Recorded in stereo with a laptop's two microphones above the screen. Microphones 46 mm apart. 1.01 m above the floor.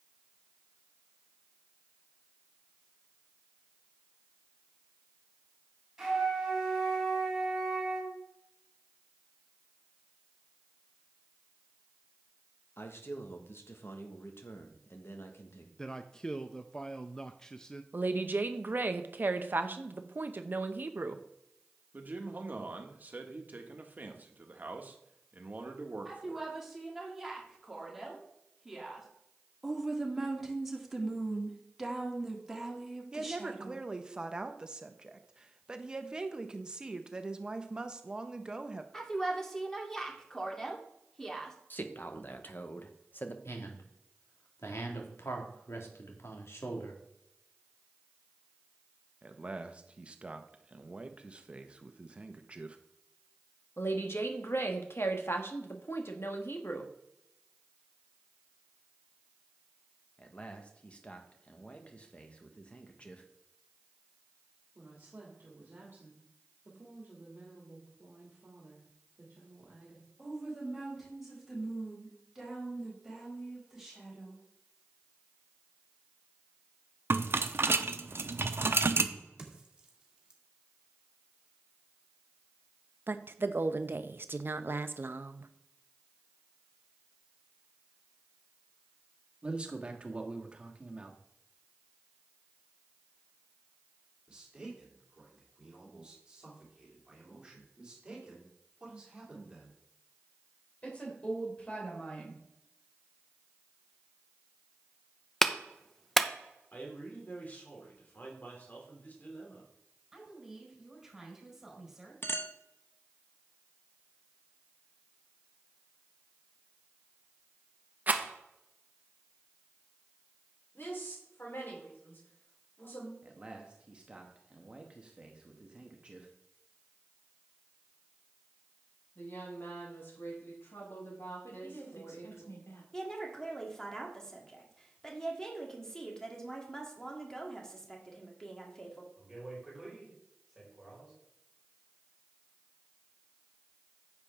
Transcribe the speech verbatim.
I still hope that Stefani will return, and then I can take... Then I kill the vile noxious... Lady Jane Grey had carried fashion to the point of knowing Hebrew. But Jim hung on, said he'd taken a fancy to the house, and wanted to work. Have you ever seen a yak, Coronel? He asked. Over the mountains of the moon, down the valley of the shadow. He had never clearly thought out the subject, but he had vaguely conceived that his wife must long ago have... Have you ever seen a yak, Coronel? He asked. Sit down there, Toad, said the... And the hand of Tark rested upon his shoulder. At last he stopped and wiped his face with his handkerchief. Lady Jane Grey had carried fashion to the point of knowing Hebrew. At last he stopped and wiped his face with his handkerchief. When I slept or was absent, the forms of the venerable blind father, the General Aga... Over the mountains of the moon, down the valley of the shadow. But the golden days did not last long. Let us go back to what we were talking about. Mistaken, cried the Queen, almost suffocated by emotion. Mistaken? What has happened then? It's an old plan of mine. I am really very sorry to find myself in this dilemma. I believe you are trying to insult me, sir. This, for many reasons, was a... At last he stopped and wiped his face with his handkerchief. The young man was greatly troubled about this. He had never clearly thought out the subject, but he had vaguely conceived that his wife must long ago have suspected him of being unfaithful. Get away quickly, said Quarles.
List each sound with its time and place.
6.0 s a flute: 10° right (ahead or behind), 4.5 m
12.8 s a man speaking: 55° left (ahead or behind), 1.4 m
15.8 s a man speaking: 10° left (ahead or behind), 0.6 m
17.9 s a woman speaking: 45° right (ahead or behind), 0.7 m
21.9 s a man speaking: 40° right (ahead or behind), 1.6 m
26.1 s a woman speaking: 5° right (ahead or behind), 2.5 m
29.6 s a woman speaking: 5° right (ahead or behind), 2.5 m
33.1 s a woman speaking: 20° right (ahead or behind), 1.1 m
38.9 s a woman speaking: 10° left (ahead or behind), 3 m
41.7 s a man speaking: 40° left (ahead or behind), 1.0 m
43.5 s a man speaking: 70° left (ahead or behind), 2.0 m
49.2 s a man speaking: 25° right (ahead or behind), 1.1 m
53.8 s a woman speaking: 60° left (ahead or behind), 1.2 m
60.2 s a man speaking: 25° left (ahead or behind), 1.2 m
64.8 s a woman speaking: 35° right (ahead or behind), 2.5 m
70.2 s a woman speaking: 5° right (ahead or behind), 4.5 m
77.1 s a rattle: 55° right (ahead or behind), 0.7 m
79.2 s a crack: 20° right (ahead or behind), 2 m
83.1 s a woman speaking: 50° right (ahead or behind), 0.6 m
89.4 s a man speaking: 25° right (ahead or behind), 1.8 m
94.3 s a man speaking: 20° right (ahead or behind), 3 m
100.8 s a woman speaking: 30° left (ahead or behind), 3.5 m
105.4 s a clap: 5° left (ahead or behind), 0.6 m
106.7 s a man speaking: 40° left (ahead or behind), 3 m
110.1 s a woman speaking: 10° right (ahead or behind), 4.5 m
112.2 s a clink: 55° left (ahead or behind), 0.8 m
118.1 s a rattle: 40° right (ahead or behind), 1.1 m
120.8 s a woman speaking: 55° left (ahead or behind), 4 m
123.2 s a man speaking: 20° right (ahead or behind), 1.1 m
129.2 s a woman speaking: 55° left (ahead or behind), 5 m
131.4 s a woman speaking: 85° left, 2.5 m
132.9 s a woman speaking: 15° left (ahead or behind), 1.7 m
139.2 s a man speaking: centre (ahead or behind), 5 m